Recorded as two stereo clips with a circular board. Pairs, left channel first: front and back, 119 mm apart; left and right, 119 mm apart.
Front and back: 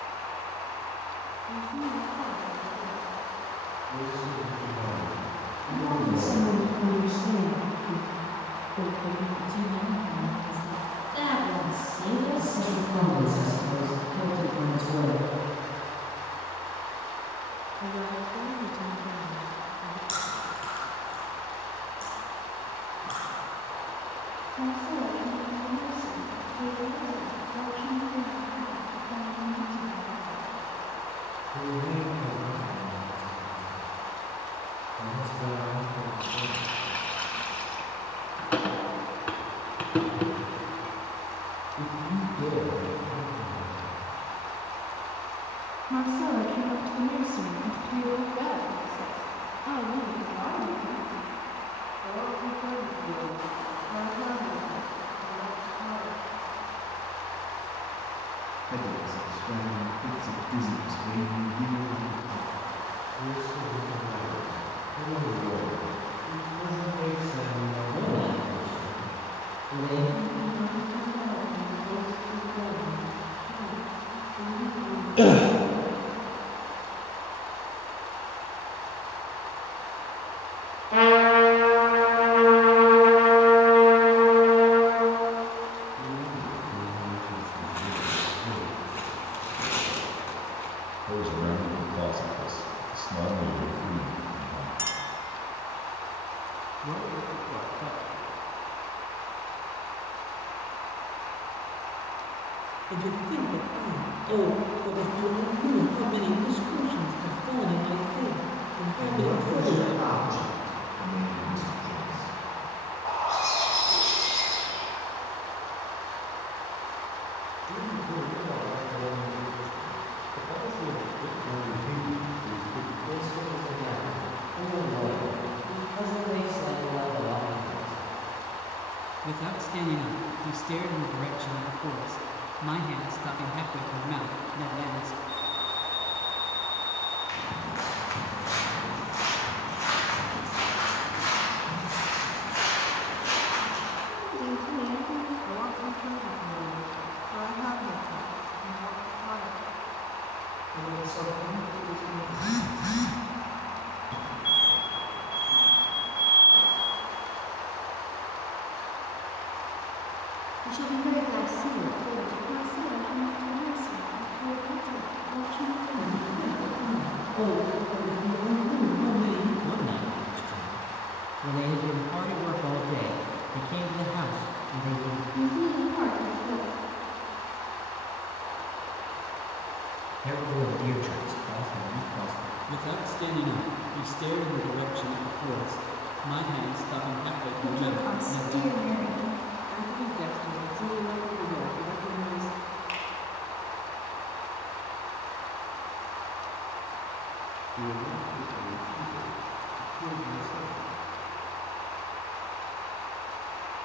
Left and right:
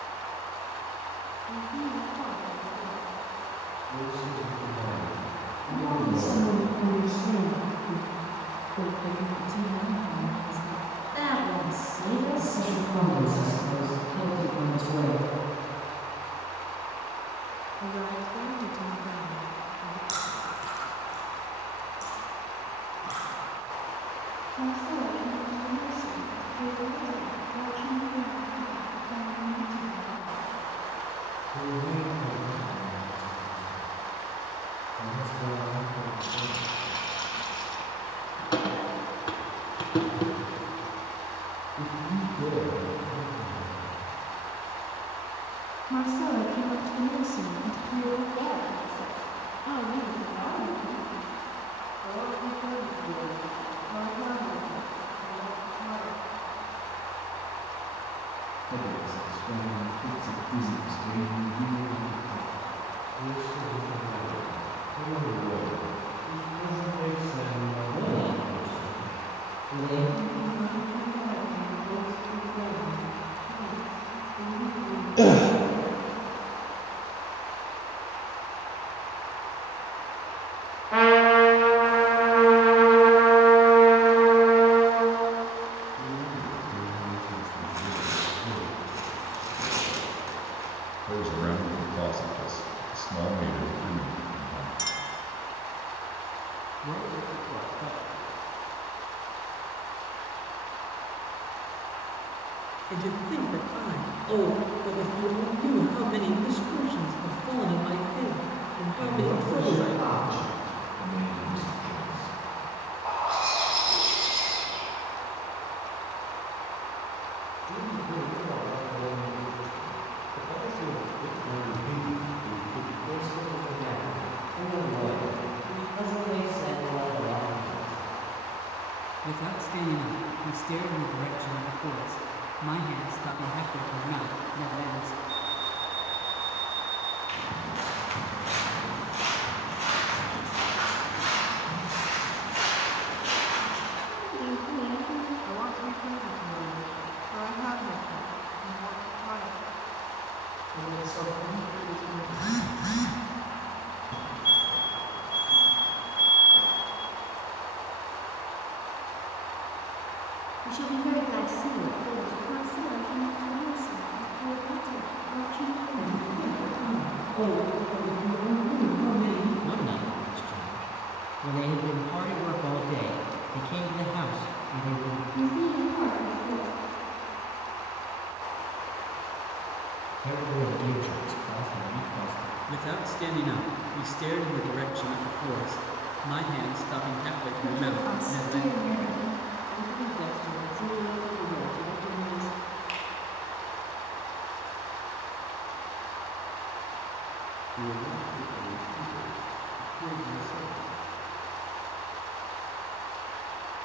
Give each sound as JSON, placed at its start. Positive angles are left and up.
{"t": 1.5, "sound": "a woman speaking", "azimuth_deg": 25, "distance_m": 1.3}
{"t": 3.9, "sound": "a man speaking", "azimuth_deg": -120, "distance_m": 4.0}
{"t": 5.7, "sound": "a woman speaking", "azimuth_deg": 35, "distance_m": 4.0}
{"t": 9.4, "sound": "a woman speaking", "azimuth_deg": -30, "distance_m": 2.0}
{"t": 12.4, "sound": "a man speaking", "azimuth_deg": -135, "distance_m": 5.0}
{"t": 17.8, "sound": "a woman speaking", "azimuth_deg": -140, "distance_m": 1.7}
{"t": 20.1, "sound": "chewing", "azimuth_deg": -140, "distance_m": 4.5}
{"t": 24.6, "sound": "a woman speaking", "azimuth_deg": -75, "distance_m": 4.0}
{"t": 31.5, "sound": "a man speaking", "azimuth_deg": 65, "distance_m": 4.0}
{"t": 36.2, "sound": "a running tap", "azimuth_deg": 70, "distance_m": 1.1}
{"t": 41.8, "sound": "a man speaking", "azimuth_deg": -45, "distance_m": 3.5}
{"t": 45.9, "sound": "a woman speaking", "azimuth_deg": 125, "distance_m": 1.2}
{"t": 48.3, "sound": "a woman speaking", "azimuth_deg": 50, "distance_m": 3.5}
{"t": 52.0, "sound": "a woman speaking", "azimuth_deg": -75, "distance_m": 4.0}
{"t": 58.7, "sound": "a man speaking", "azimuth_deg": 90, "distance_m": 1.7}
{"t": 63.2, "sound": "a man speaking", "azimuth_deg": -65, "distance_m": 2.5}
{"t": 67.9, "sound": "a man speaking", "azimuth_deg": -75, "distance_m": 3.0}
{"t": 70.1, "sound": "a woman speaking", "azimuth_deg": -80, "distance_m": 4.0}
{"t": 75.2, "sound": "a gasp", "azimuth_deg": 35, "distance_m": 1.3}
{"t": 80.9, "sound": "a trumpet", "azimuth_deg": 0, "distance_m": 3.5}
{"t": 86.0, "sound": "a man speaking", "azimuth_deg": -135, "distance_m": 5.0}
{"t": 87.7, "sound": "tearing paper", "azimuth_deg": -55, "distance_m": 1.5}
{"t": 91.1, "sound": "a man speaking", "azimuth_deg": 170, "distance_m": 1.9}
{"t": 94.8, "sound": "a clink", "azimuth_deg": 125, "distance_m": 0.8}
{"t": 96.8, "sound": "a man speaking", "azimuth_deg": -110, "distance_m": 1.2}
{"t": 102.9, "sound": "a man speaking", "azimuth_deg": 180, "distance_m": 1.7}
{"t": 109.0, "sound": "a man speaking", "azimuth_deg": -115, "distance_m": 4.5}
{"t": 113.0, "sound": "a bird", "azimuth_deg": -10, "distance_m": 5.0}
{"t": 117.7, "sound": "a man speaking", "azimuth_deg": -95, "distance_m": 3.0}
{"t": 121.5, "sound": "a man speaking", "azimuth_deg": -110, "distance_m": 3.5}
{"t": 123.0, "sound": "a man speaking", "azimuth_deg": -65, "distance_m": 5.0}
{"t": 129.2, "sound": "a man speaking", "azimuth_deg": 75, "distance_m": 1.1}
{"t": 135.3, "sound": "an alarm clock", "azimuth_deg": -20, "distance_m": 4.5}
{"t": 137.3, "sound": "footsteps", "azimuth_deg": -60, "distance_m": 2.5}
{"t": 144.1, "sound": "a woman speaking", "azimuth_deg": 95, "distance_m": 1.5}
{"t": 145.5, "sound": "a woman speaking", "azimuth_deg": 10, "distance_m": 1.1}
{"t": 150.7, "sound": "a woman speaking", "azimuth_deg": -40, "distance_m": 4.0}
{"t": 152.3, "sound": "a phone buzzing", "azimuth_deg": 45, "distance_m": 0.9}
{"t": 154.1, "sound": "a fire alarm", "azimuth_deg": -20, "distance_m": 3.5}
{"t": 160.7, "sound": "a woman speaking", "azimuth_deg": 40, "distance_m": 1.9}
{"t": 162.5, "sound": "a woman speaking", "azimuth_deg": 25, "distance_m": 2.0}
{"t": 166.0, "sound": "a man speaking", "azimuth_deg": -45, "distance_m": 3.0}
{"t": 169.6, "sound": "a man speaking", "azimuth_deg": 35, "distance_m": 1.3}
{"t": 175.3, "sound": "a woman speaking", "azimuth_deg": 75, "distance_m": 2.5}
{"t": 180.2, "sound": "a man speaking", "azimuth_deg": 100, "distance_m": 2.5}
{"t": 182.7, "sound": "a man speaking", "azimuth_deg": 5, "distance_m": 1.7}
{"t": 187.6, "sound": "a woman speaking", "azimuth_deg": 45, "distance_m": 1.4}
{"t": 189.7, "sound": "a woman speaking", "azimuth_deg": 80, "distance_m": 2.0}
{"t": 192.9, "sound": "a finger snap", "azimuth_deg": -110, "distance_m": 2.5}
{"t": 197.8, "sound": "a man speaking", "azimuth_deg": -25, "distance_m": 2.5}